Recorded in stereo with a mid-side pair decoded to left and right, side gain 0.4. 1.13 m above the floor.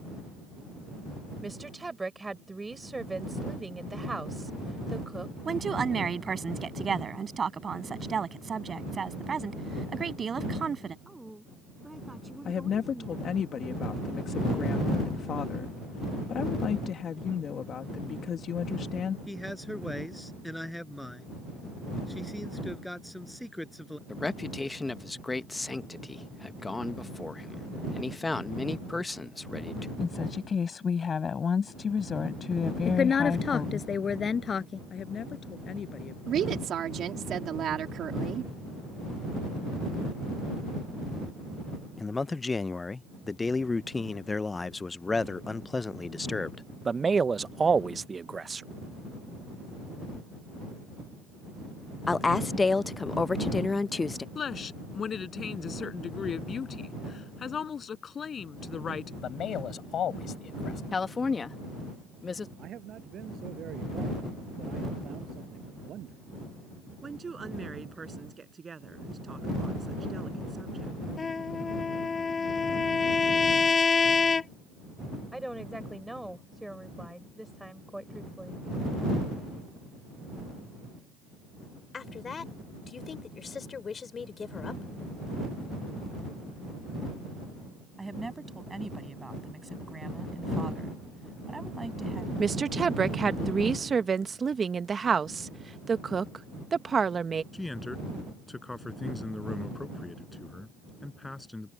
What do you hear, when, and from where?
1.4 s a woman speaking: 20° right
5.5 s a woman speaking: 45° right
11.1 s a woman speaking: 10° right
12.4 s a woman speaking: 65° left
19.3 s a man speaking: 5° left
24.1 s a man speaking: 25° left
30.0 s a woman speaking: 50° left
32.9 s a woman speaking: 50° left
34.9 s a woman speaking: 60° left
36.3 s a woman speaking: 70° right
42.0 s a man speaking: 30° left
46.9 s a man speaking: 35° right
52.1 s a woman speaking: 30° left
54.4 s a woman speaking: 55° left
59.2 s a man speaking: 65° left
60.9 s a woman speaking: 40° left
62.6 s a man speaking: 70° right
67.0 s a woman speaking: 40° right
71.2 s a trumpet: 40° left
75.3 s a woman speaking: 5° right
81.9 s a woman speaking: 45° left
88.0 s a woman speaking: 25° right
92.4 s a woman speaking: 40° right
97.5 s a man speaking: 20° left